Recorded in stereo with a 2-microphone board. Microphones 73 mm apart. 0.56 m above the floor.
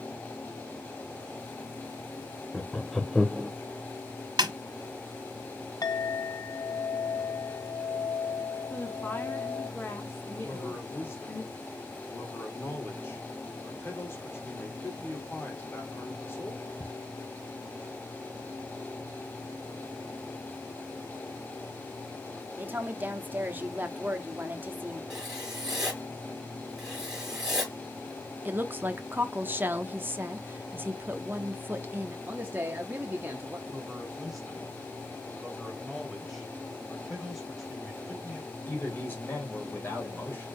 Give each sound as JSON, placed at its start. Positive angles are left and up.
{"t": 2.5, "sound": "laughter", "side_deg": 5, "distance_m": 0.7}
{"t": 4.4, "sound": "a snare drum", "side_deg": -70, "distance_m": 1.3}
{"t": 5.8, "sound": "a clink", "side_deg": 50, "distance_m": 0.7}
{"t": 8.7, "sound": "a woman speaking", "side_deg": 30, "distance_m": 1.2}
{"t": 10.4, "sound": "a man speaking", "side_deg": 30, "distance_m": 1.9}
{"t": 16.8, "sound": "ticking", "side_deg": -35, "distance_m": 0.8}
{"t": 22.6, "sound": "a woman speaking", "side_deg": -25, "distance_m": 0.9}
{"t": 25.1, "sound": "writing", "side_deg": -5, "distance_m": 4.0}
{"t": 28.4, "sound": "a woman speaking", "side_deg": -25, "distance_m": 0.7}
{"t": 32.3, "sound": "a man speaking", "side_deg": -25, "distance_m": 0.9}
{"t": 33.7, "sound": "a man speaking", "side_deg": 0, "distance_m": 2.5}
{"t": 38.7, "sound": "a man speaking", "side_deg": 25, "distance_m": 3.0}